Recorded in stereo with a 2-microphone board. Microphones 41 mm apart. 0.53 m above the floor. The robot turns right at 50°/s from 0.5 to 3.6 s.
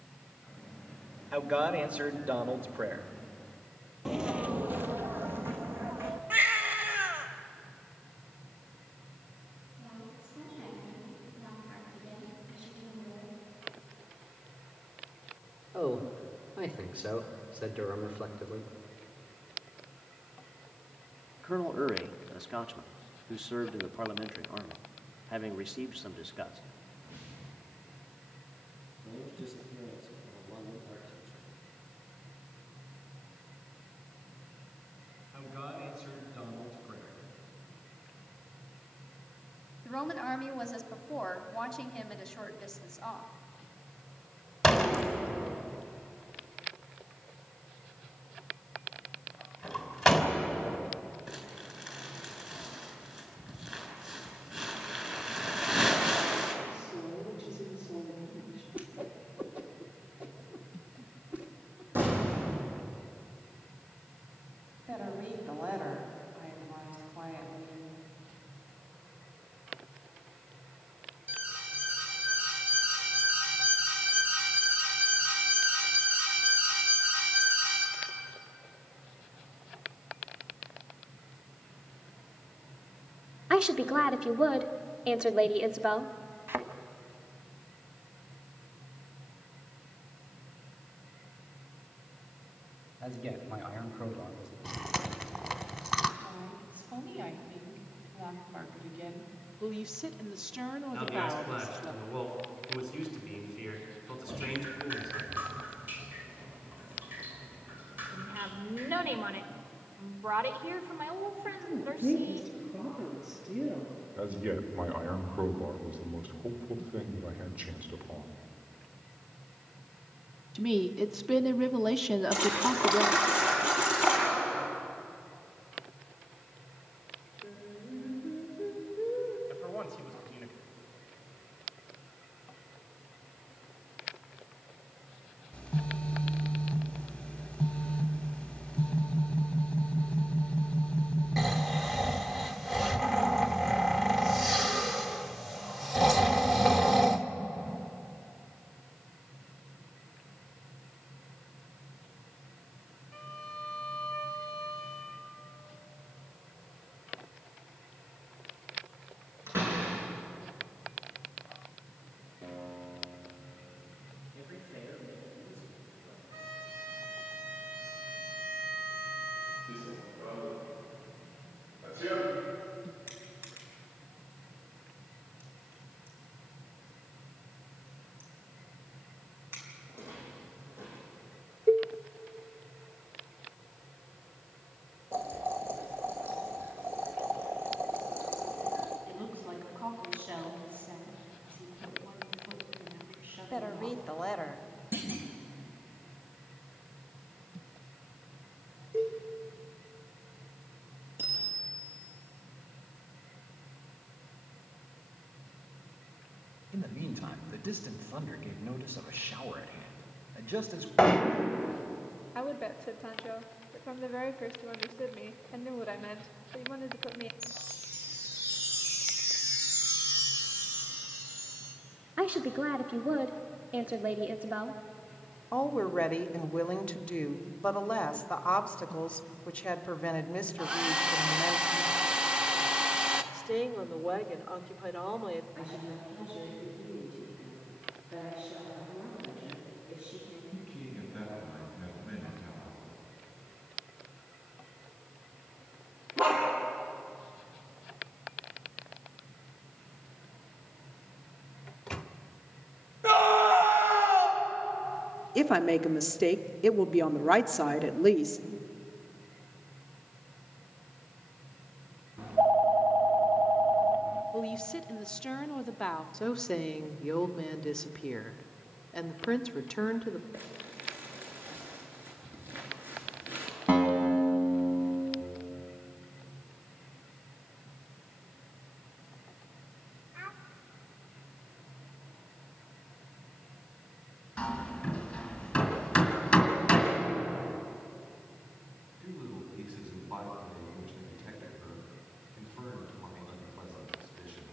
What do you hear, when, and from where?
1.3 s a man speaking: 170° right, 1.6 m; by 3.1 s 85° right, 1.6 m
4.0 s footsteps: 10° right (ahead or behind), 0.7 m; by 6.2 s 65° right (ahead or behind), 1.9 m
6.3 s a baby crying: 50° right (ahead or behind), 1.5 m
9.8 s a woman speaking: 20° right (ahead or behind), 9 m
15.7 s a man speaking: 25° right (ahead or behind), 1.9 m
21.4 s a man speaking: 10° right (ahead or behind), 0.8 m
27.0 s a whoosh: 80° right, 10 m
29.0 s a man speaking: 10° right (ahead or behind), 5 m
35.3 s a man speaking: 25° right (ahead or behind), 5.5 m
39.9 s a woman speaking: 15° left (ahead or behind), 1.3 m
44.6 s a door slam: 5° left (ahead or behind), 3 m
51.3 s crumpling: 15° right (ahead or behind), 3.5 m
56.6 s a woman speaking: 20° right (ahead or behind), 8.5 m
58.7 s a whoosh: 35° right (ahead or behind), 1.5 m
62.0 s an explosion: 65° right (ahead or behind), 7 m
64.9 s a woman speaking: 40° right (ahead or behind), 3 m
71.3 s an alarm: 55° right (ahead or behind), 3 m
83.5 s a woman speaking: 15° right (ahead or behind), 1.1 m
86.5 s a thud: 75° right (ahead or behind), 1.0 m
93.0 s a man speaking: 15° right (ahead or behind), 2.5 m
94.6 s chewing: 5° right (ahead or behind), 1.1 m
96.2 s a woman speaking: 35° right (ahead or behind), 2.5 m
99.6 s a woman speaking: 10° right (ahead or behind), 1.0 m
100.9 s a man speaking: 5° right (ahead or behind), 5 m
104.3 s dripping: 50° right (ahead or behind), 2.5 m
108.1 s a woman speaking: 60° right (ahead or behind), 1.5 m
111.4 s a woman speaking: 10° right (ahead or behind), 6.5 m
114.2 s a man speaking: 35° right (ahead or behind), 2 m
120.5 s a woman speaking: 5° right (ahead or behind), 0.8 m
122.3 s cutlery clinking: 25° right (ahead or behind), 9.5 m
127.4 s singing: 10° right (ahead or behind), 7 m
129.5 s a man speaking: 10° left (ahead or behind), 2.5 m
135.5 s a phone buzzing: 25° left (ahead or behind), 1.4 m
141.4 s snoring: 5° right (ahead or behind), 1.0 m
153.1 s a violin: 5° right (ahead or behind), 2 m
159.5 s a door slam: 80° right, 5 m
162.4 s a guitar: 45° right (ahead or behind), 5.5 m
164.3 s a man speaking: 80° right, 8.5 m
166.3 s a violin: 85° right, 7 m
169.7 s running footsteps: 70° right (ahead or behind), 7 m; by 172.5 s 80° right, 10.5 m
173.1 s crushing: 65° right (ahead or behind), 4.5 m
179.9 s a rattle: 80° right, 9 m
181.7 s a cowbell: 40° right (ahead or behind), 0.6 m
185.1 s boiling: 65° right (ahead or behind), 1.9 m
189.1 s a woman speaking: 50° right (ahead or behind), 4.5 m
193.5 s a woman speaking: 15° left (ahead or behind), 1.0 m
194.9 s a clunk: 60° right (ahead or behind), 3 m
198.9 s a cowbell: 65° right (ahead or behind), 5.5 m
201.2 s a bicycle bell: 80° right, 9 m
206.7 s a man speaking: 70° right (ahead or behind), 2 m
211.0 s hammering: 15° left (ahead or behind), 1.9 m
212.3 s a woman speaking: 25° left (ahead or behind), 0.8 m
217.4 s a chime: 80° right, 4 m
222.2 s a woman speaking: 40° right (ahead or behind), 0.9 m
225.5 s a woman speaking: 30° left (ahead or behind), 1.0 m
230.6 s a hair dryer: 25° right (ahead or behind), 1.0 m
233.3 s a woman speaking: 10° right (ahead or behind), 1.1 m
235.6 s a woman speaking: 25° right (ahead or behind), 7 m
240.5 s a man speaking: centre (ahead or behind), 7 m
246.2 s a dog barking: 50° right (ahead or behind), 7 m
251.7 s a microwave: 20° left (ahead or behind), 0.7 m
253.0 s a scream: 70° right (ahead or behind), 3 m
255.3 s a woman speaking: 5° left (ahead or behind), 0.7 m
262.2 s a phone ringing: 40° right (ahead or behind), 0.9 m
264.3 s a woman speaking: 20° left (ahead or behind), 0.7 m
266.1 s a woman speaking: 20° left (ahead or behind), 0.8 m
270.3 s crumpling: 55° right (ahead or behind), 3.5 m
273.7 s a guitar: 40° right (ahead or behind), 4 m
280.1 s a child speaking: 35° right (ahead or behind), 1.8 m
284.4 s hammering: 20° left (ahead or behind), 2.5 m
289.0 s a man speaking: 35° right (ahead or behind), 4.5 m